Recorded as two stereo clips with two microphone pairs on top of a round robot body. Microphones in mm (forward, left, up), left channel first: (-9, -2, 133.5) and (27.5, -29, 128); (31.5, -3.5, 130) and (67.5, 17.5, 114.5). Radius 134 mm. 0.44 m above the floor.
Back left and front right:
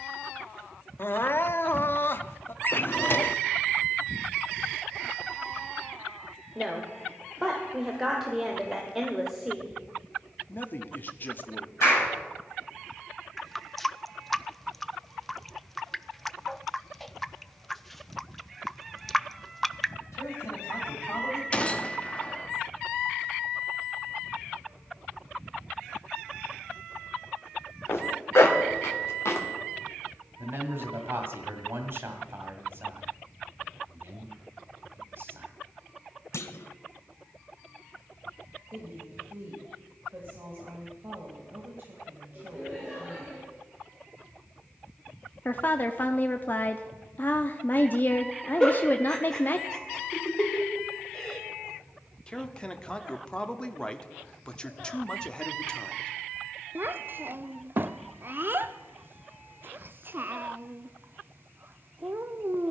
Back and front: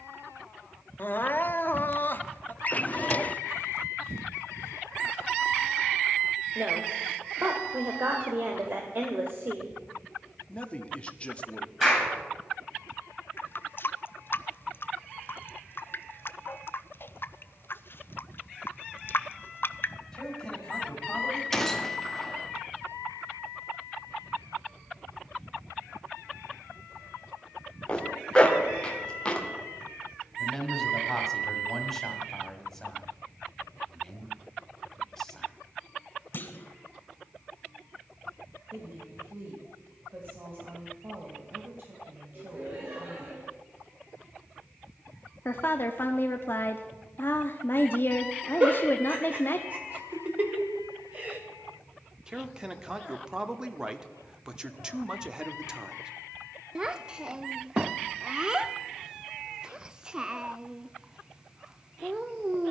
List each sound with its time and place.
1.0 s crying: 165° left, 0.8 m
2.6 s a drawer: 145° left, 0.5 m
6.5 s a woman speaking: 45° left, 2.0 m
10.5 s a man speaking: 135° left, 1.4 m
11.8 s a clap: 110° left, 8.5 m
13.4 s a running tap: 120° right, 0.5 m
20.1 s a man speaking: 130° left, 5 m
21.5 s a gunshot: 95° left, 1.2 m
27.9 s a zipper: 135° left, 2 m
30.4 s a man speaking: 50° right, 1.9 m
36.3 s a clunk: 165° left, 0.8 m
38.7 s a woman speaking: 5° left, 3 m
42.3 s laughter: 50° left, 7 m
45.5 s a woman speaking: 175° left, 0.9 m
48.6 s a giggle: 65° left, 2.5 m
52.3 s a man speaking: 70° left, 1.3 m
56.8 s a child speaking: 15° right, 0.8 m